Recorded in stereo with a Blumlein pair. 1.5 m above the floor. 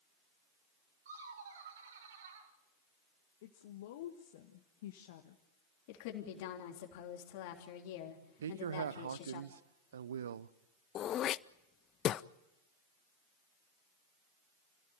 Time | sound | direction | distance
1.1 | laughter | 65° right | 6 m
3.4 | a woman speaking | 55° left | 1.5 m
5.9 | a woman speaking | 50° left | 3.5 m
8.4 | a man speaking | 65° right | 0.7 m
10.9 | throat clearing | 30° left | 0.5 m